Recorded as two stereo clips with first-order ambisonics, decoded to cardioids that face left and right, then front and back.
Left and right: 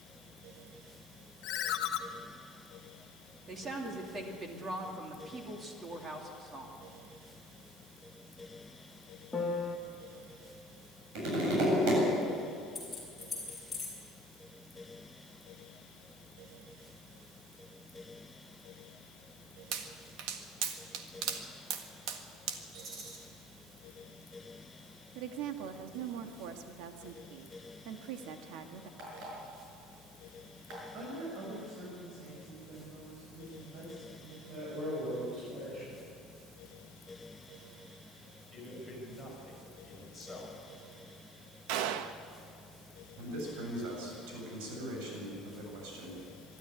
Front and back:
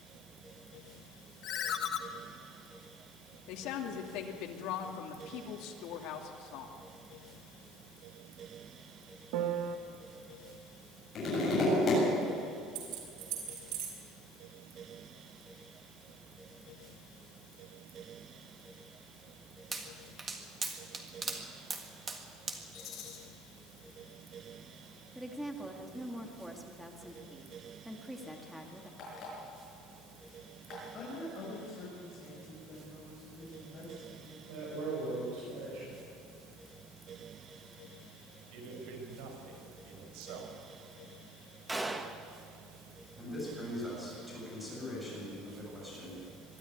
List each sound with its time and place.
1.4 s a ringtone: 50° left, 1.3 m
3.5 s a woman speaking: 25° right, 2.5 m
9.3 s a piano: 170° left, 1.6 m
11.2 s tapping: 65° right, 8.5 m
12.8 s keys jangling: 170° left, 5 m
19.7 s a pop: 110° right, 1.7 m
22.7 s a rattle: 40° right, 4 m
25.1 s a woman speaking: 90° right, 1.6 m
29.0 s an alarm clock: 60° right, 6 m
30.9 s a woman speaking: 60° right, 6 m
34.5 s a man speaking: 160° right, 6.5 m
38.5 s a man speaking: straight behind, 6 m
41.7 s a gunshot: 100° right, 1.0 m
43.2 s a man speaking: 90° right, 8 m